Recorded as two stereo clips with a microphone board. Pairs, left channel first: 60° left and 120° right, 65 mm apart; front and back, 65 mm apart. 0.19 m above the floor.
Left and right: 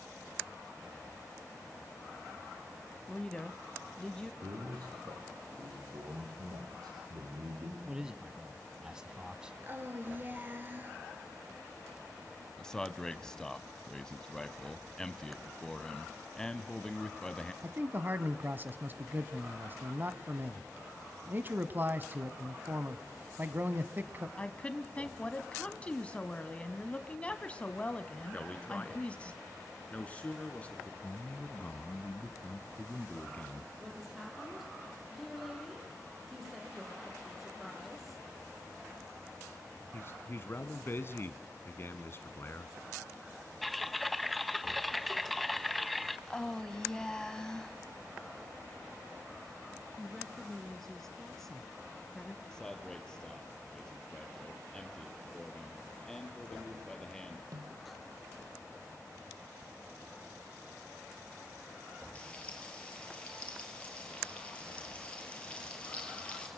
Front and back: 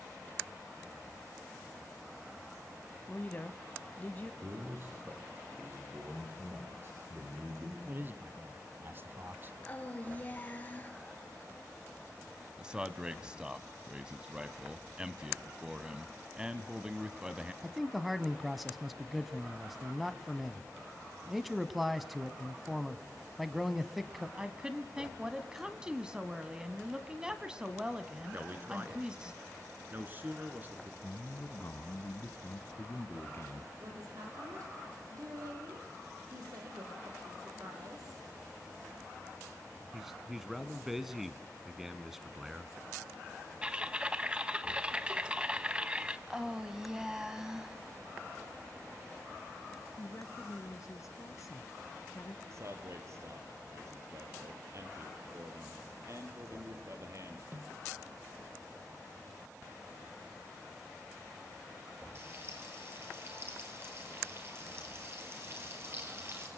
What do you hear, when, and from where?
3.1 s a woman speaking: straight ahead, 1.0 m
4.4 s a man speaking: 130° right, 6.5 m
7.9 s a man speaking: 170° left, 1.2 m
9.6 s a woman speaking: 65° right, 4 m
12.6 s a man speaking: 125° left, 1.1 m
17.6 s a man speaking: 90° right, 1.4 m
24.4 s a woman speaking: 115° left, 1.6 m
28.3 s a man speaking: 125° left, 3 m
31.0 s a man speaking: 10° left, 1.6 m
33.8 s a woman speaking: 150° left, 8 m
39.9 s a man speaking: 95° left, 1.7 m
43.6 s typing on a keyboard: 150° left, 0.9 m
46.3 s a woman speaking: 120° left, 1.7 m
50.0 s a woman speaking: 25° right, 2.5 m
52.5 s a man speaking: 140° left, 4 m
57.5 s a snare drum: 125° right, 4.5 m
62.1 s frying: 130° left, 5.5 m